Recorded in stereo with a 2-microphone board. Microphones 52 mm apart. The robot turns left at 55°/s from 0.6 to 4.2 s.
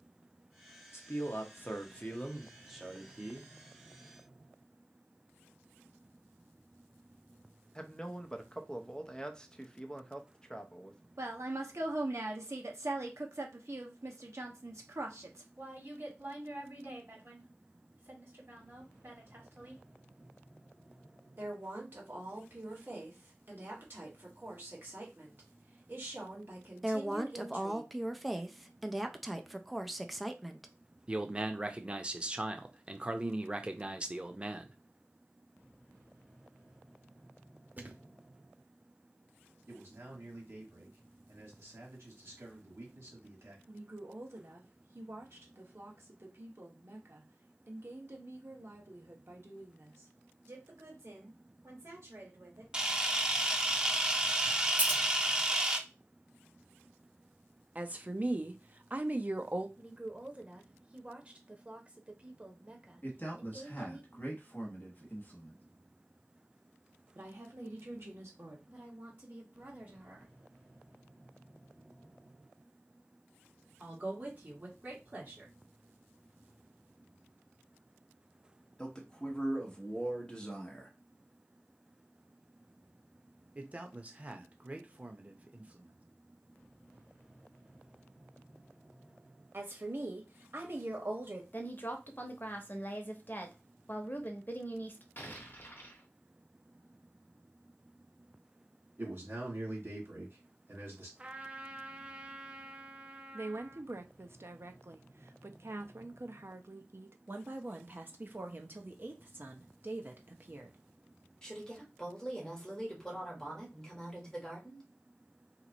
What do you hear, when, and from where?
0.9 s a man speaking: 95° left, 0.9 m; by 3.5 s 45° right, 0.9 m
7.8 s a man speaking: 15° left (ahead or behind), 0.6 m
11.2 s a woman speaking: 70° right (ahead or behind), 0.9 m
15.6 s a woman speaking: 55° right (ahead or behind), 2 m
21.4 s a woman speaking: 45° right (ahead or behind), 1.8 m
26.8 s a woman speaking: centre (ahead or behind), 0.5 m
31.1 s a man speaking: 20° right (ahead or behind), 0.5 m
37.8 s a thud: 35° right (ahead or behind), 0.6 m
39.7 s a man speaking: 65° right (ahead or behind), 1.8 m
43.7 s a woman speaking: 60° right (ahead or behind), 1.2 m
50.4 s a woman speaking: 65° right (ahead or behind), 1.5 m
52.7 s a camera shutter: 15° right (ahead or behind), 0.6 m
54.8 s scissors: 45° right (ahead or behind), 1.6 m
57.8 s a woman speaking: 35° right (ahead or behind), 0.5 m
59.8 s a woman speaking: 25° right (ahead or behind), 0.8 m
63.0 s a man speaking: 40° left (ahead or behind), 1.3 m
67.2 s a woman speaking: 55° right (ahead or behind), 1.6 m
68.7 s a woman speaking: 35° right (ahead or behind), 1.7 m
73.8 s a woman speaking: 35° right (ahead or behind), 1.3 m
78.8 s a man speaking: 15° left (ahead or behind), 1.1 m
83.5 s a man speaking: 30° right (ahead or behind), 0.7 m
89.5 s a woman speaking: 50° right (ahead or behind), 1.2 m
91.5 s a woman speaking: 40° left (ahead or behind), 0.8 m
95.2 s an explosion: 45° left (ahead or behind), 0.8 m
99.0 s a man speaking: 55° right (ahead or behind), 2.0 m
101.2 s a trumpet: 25° right (ahead or behind), 0.5 m
103.3 s a woman speaking: 55° right (ahead or behind), 0.5 m
107.3 s a woman speaking: 40° right (ahead or behind), 0.8 m
111.4 s a woman speaking: 10° left (ahead or behind), 1.6 m